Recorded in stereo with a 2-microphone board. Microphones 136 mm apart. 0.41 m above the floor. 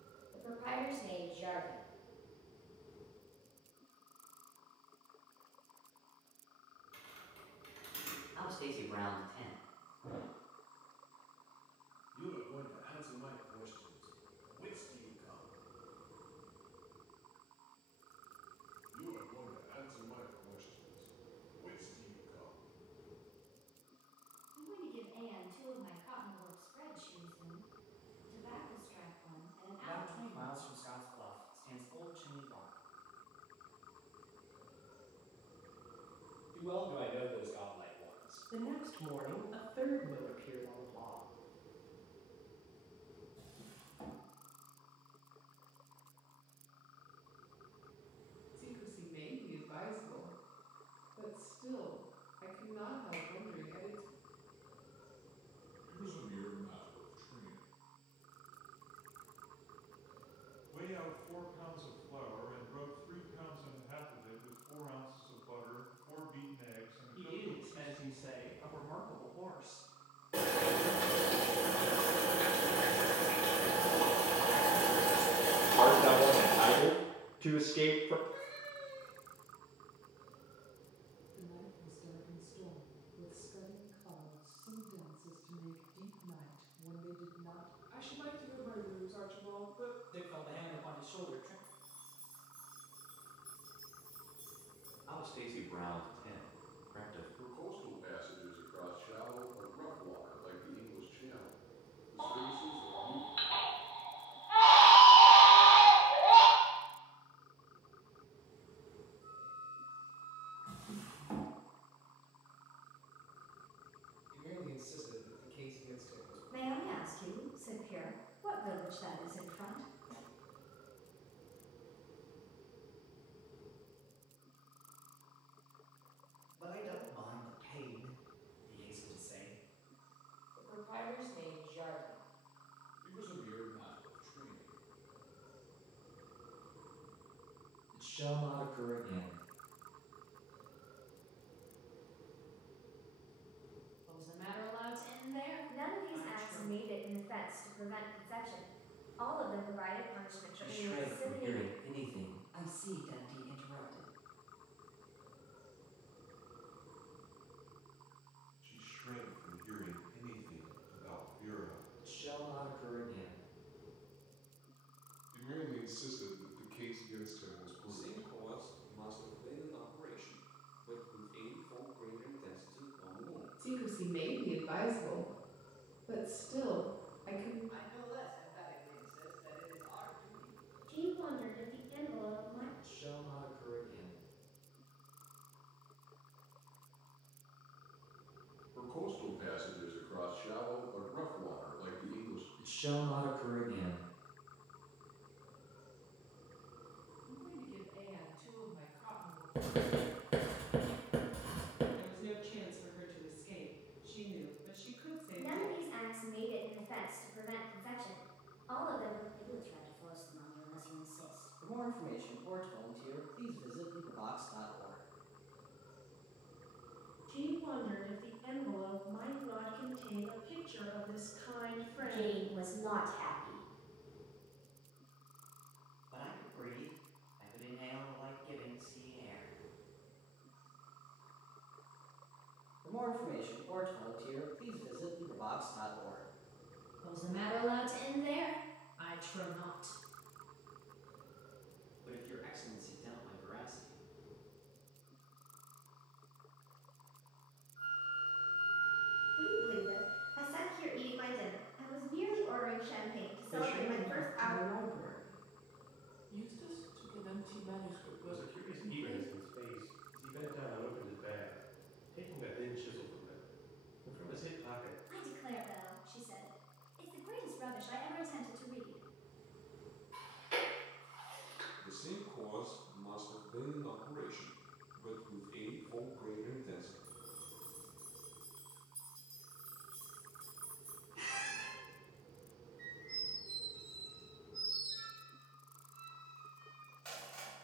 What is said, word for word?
The proprietor's name is Yarvin. I'm Stacy Brown's tenant. You are going to answer my questions. Whence do you come? You are going to answer my questions. Whence do you come? I'm going to give Anne two of my cotton-wool spread shoes and tobacco strap one and an About twenty miles from Scotts Bluff stands Old Chimney Barn. Too well do I know those godlike ones. The next morning, a third will appeared on the lawn. Secrecy may be advisable, but still, I cannot help wondering at its... It was a mere matter of training. Weigh out four pounds of flour and rub three pounds and a half of it with four ounces of butter, four beaten eggs, and a He is, as you say, a remarkable horse. Art thou entitled to escape from... The night was dark and stormy, with spreading clouds, some dances to make deep night when they did not. I should like to go to my rooms, Archibald, but... Dick felt a hand upon his shoulder. I was Stacy Brown's tenant. Correct of for coastal passages across shallow or rough water like the English Channel. The spaces of deep... He merely insisted that the case against him was... May I ask you, said Pierre, what village that is in front? But I don't mind the pain, he hastened to say. The proprietor's name is Yarvin. It was a mere matter of training. It shall not occur again. What was the matter allowed to end there? None of these acts made it in effects to prevent conception. All of them provided punishment for any disseminating anything. I see, Dundee interrupted. She shrank from hearing anything about Vera. It shall not occur again. He merely insisted that the case against him was proved. Saint Paul's must have made an operation, but with eightfold greater intensity on the wound. Secrecy may be advisable, but still, I couldn't. I no less emphatically insist that it is our duty. He wondered if the envelope might. It shall not occur again. For coastal passages across shallow or rough water like the English... It shall not occur again. I'm going to give Anne two of my cotton wool. There was no chance for her to escape. She knew, but she could say... None of these acts made it in effects to prevent conception. All of them... It would try to force them on you unless you insist. For more information or to volunteer, please visit LibriVox dot org. Jean wondered if the envelope might not contain a picture of this kind friend. Jean was not happy. But I could breathe. I could inhale the life-giving sea air. For more information or to volunteer, please visit LibriVox dot org. Was the matter allowed to end there? I trow not. But if your excellency doubt my veracity... Will you believe this? I sat here eating my dinner. I was nearly ordering champagne to celebrate my first hour. Eustace took an empty manuscript. There was a curious eagerness in his face as he bent down and opened his bag, taking a thin chisel from it. And from his hip pocket. I declare, though, she said, it's the greatest rubbish I ever attempted to read. The same cause must have been in operation, but with eightfold greater intensity.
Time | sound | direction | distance
0.3 | a woman speaking | 50° right (ahead or behind) | 1.4 m
6.9 | typing on a keyboard | 50° left (ahead or behind) | 0.6 m
8.3 | a man speaking | 35° right (ahead or behind) | 1.6 m
10.0 | a thud | 15° left (ahead or behind) | 0.6 m
12.1 | a man speaking | 20° right (ahead or behind) | 1.4 m
18.9 | a man speaking | 30° right (ahead or behind) | 1.4 m
24.6 | a woman speaking | 55° right (ahead or behind) | 1.5 m
29.8 | a man speaking | 45° right (ahead or behind) | 1.5 m
36.5 | a man speaking | 40° right (ahead or behind) | 1.6 m
38.5 | a woman speaking | 15° right (ahead or behind) | 0.8 m
43.4 | a drawer | 30° left (ahead or behind) | 0.6 m
48.6 | a woman speaking | 20° left (ahead or behind) | 0.8 m
53.1 | a finger snap | 25° left (ahead or behind) | 0.7 m
55.8 | a man speaking | 20° left (ahead or behind) | 1.6 m
60.7 | a man speaking | 45° right (ahead or behind) | 1.9 m
67.2 | a woman speaking | 30° right (ahead or behind) | 0.9 m
70.3 | boiling | 15° left (ahead or behind) | 1.3 m
75.8 | a man speaking | 40° right (ahead or behind) | 0.9 m
78.2 | a cat meowing | 35° left (ahead or behind) | 0.8 m
81.3 | a woman speaking | 15° right (ahead or behind) | 0.8 m
87.9 | a woman speaking | 10° right (ahead or behind) | 1.5 m
90.1 | a man speaking | 10° right (ahead or behind) | 0.9 m
91.6 | keys jangling | 10° right (ahead or behind) | 1.3 m
95.1 | a man speaking | 30° left (ahead or behind) | 0.9 m
97.4 | a man speaking | 30° left (ahead or behind) | 1.3 m
102.2 | a baby crying | 20° left (ahead or behind) | 0.6 m
109.2 | a flute | 35° right (ahead or behind) | 1.0 m
110.7 | a drawer | 15° right (ahead or behind) | 0.6 m
114.3 | a man speaking | 60° right (ahead or behind) | 1.6 m
116.5 | a woman speaking | 5° left (ahead or behind) | 1.8 m
120.1 | a snare drum | 55° left (ahead or behind) | 0.9 m
126.6 | a man speaking | 50° right (ahead or behind) | 1.7 m
130.6 | a woman speaking | 45° right (ahead or behind) | 1.9 m
133.0 | a man speaking | 5° right (ahead or behind) | 1.3 m
137.9 | a man speaking | 30° right (ahead or behind) | 1.0 m
144.1 | a woman speaking | 15° right (ahead or behind) | 0.9 m
145.7 | a woman speaking | 20° left (ahead or behind) | 1.5 m
150.5 | a man speaking | centre (ahead or behind) | 1.1 m
152.5 | a woman speaking | 10° left (ahead or behind) | 1.4 m
158.6 | a man speaking | 30° left (ahead or behind) | 1.4 m
162.0 | a man speaking | 35° left (ahead or behind) | 0.9 m
165.3 | a man speaking | 45° right (ahead or behind) | 1.8 m
167.8 | a man speaking | 10° left (ahead or behind) | 0.9 m
173.6 | a woman speaking | 25° right (ahead or behind) | 0.9 m
177.7 | a man speaking | 40° right (ahead or behind) | 1.8 m
180.9 | a woman speaking | 45° right (ahead or behind) | 1.3 m
182.8 | a man speaking | 10° left (ahead or behind) | 1.2 m
188.8 | a man speaking | 45° right (ahead or behind) | 1.2 m
192.6 | a man speaking | 15° right (ahead or behind) | 0.8 m
197.3 | a woman speaking | 30° right (ahead or behind) | 1.3 m
199.6 | writing | 50° right (ahead or behind) | 0.7 m
202.0 | a woman speaking | 30° right (ahead or behind) | 1.2 m
205.4 | a woman speaking | 25° left (ahead or behind) | 1.1 m
209.3 | a woman speaking | 25° left (ahead or behind) | 0.9 m
211.6 | a man speaking | 25° right (ahead or behind) | 0.8 m
217.3 | a woman speaking | 25° right (ahead or behind) | 1.1 m
222.0 | a woman speaking | 20° right (ahead or behind) | 1.2 m
226.1 | a man speaking | 45° right (ahead or behind) | 1.9 m
232.8 | a man speaking | 15° right (ahead or behind) | 0.9 m
237.0 | a woman speaking | 25° right (ahead or behind) | 1.7 m
242.1 | a man speaking | 10° right (ahead or behind) | 1.0 m
247.8 | a flute | 30° left (ahead or behind) | 1.1 m
249.4 | a woman speaking | 35° right (ahead or behind) | 1.3 m
253.5 | a woman speaking | 25° left (ahead or behind) | 0.8 m
256.3 | a woman speaking | 15° right (ahead or behind) | 0.9 m
258.2 | a man speaking | 35° right (ahead or behind) | 1.0 m
265.1 | a woman speaking | 5° right (ahead or behind) | 0.8 m
270.1 | chewing | 75° right (ahead or behind) | 1.2 m
271.8 | a man speaking | 25° right (ahead or behind) | 1.6 m
277.0 | keys jangling | 35° right (ahead or behind) | 1.6 m
281.1 | a squeak | 50° right (ahead or behind) | 1.0 m
282.8 | a squeak | 5° left (ahead or behind) | 0.8 m